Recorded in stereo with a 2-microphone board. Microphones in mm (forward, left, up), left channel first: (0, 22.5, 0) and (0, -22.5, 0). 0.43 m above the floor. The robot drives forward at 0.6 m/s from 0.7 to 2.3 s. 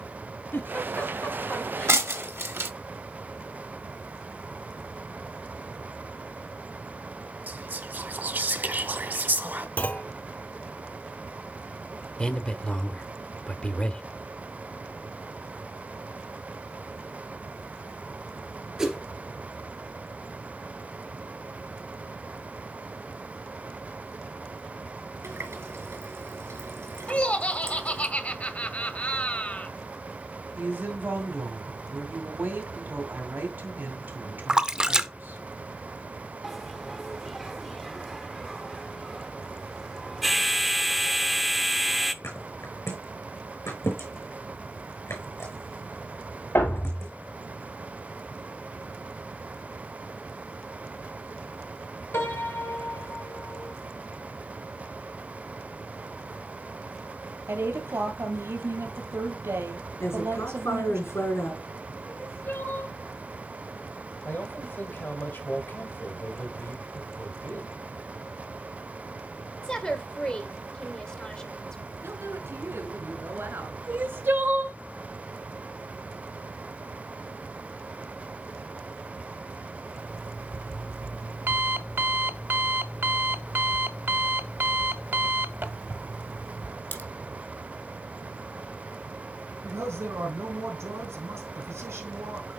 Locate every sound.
0.5 s a giggle: 50° left (ahead or behind), 1.3 m; by 2.0 s 35° left (ahead or behind), 1.8 m
1.9 s breaking glass: 75° right (ahead or behind), 0.8 m; by 2.7 s 65° right (ahead or behind), 0.9 m
7.5 s whispering: 45° right (ahead or behind), 1.0 m
9.8 s a clunk: 40° left (ahead or behind), 0.6 m
12.2 s a man speaking: 25° left (ahead or behind), 0.8 m
18.8 s a whoosh: 15° right (ahead or behind), 2.5 m
25.2 s a running tap: 80° right, 2 m
27.1 s laughter: 35° left (ahead or behind), 0.8 m
30.6 s a woman speaking: 45° right (ahead or behind), 2.5 m
34.5 s a splash: 15° right (ahead or behind), 0.6 m
36.4 s a bell: centre (ahead or behind), 0.6 m
42.2 s a thud: 85° left, 5 m
46.5 s a thud: 60° left (ahead or behind), 5.5 m
52.1 s a piano: 65° left (ahead or behind), 1.2 m
57.5 s a woman speaking: 70° right (ahead or behind), 2.5 m
60.0 s a woman speaking: 75° left (ahead or behind), 5 m
62.1 s crying: 60° left (ahead or behind), 4.5 m
64.2 s a man speaking: 55° left (ahead or behind), 2.0 m
69.6 s a woman speaking: 20° left (ahead or behind), 1.5 m
72.0 s a woman speaking: 65° right (ahead or behind), 2.5 m
73.9 s crying: 50° right (ahead or behind), 0.7 m
80.0 s an alarm clock: 50° right (ahead or behind), 0.8 m
86.9 s a crack: 60° left (ahead or behind), 1.8 m
89.6 s a man speaking: 80° right, 3.5 m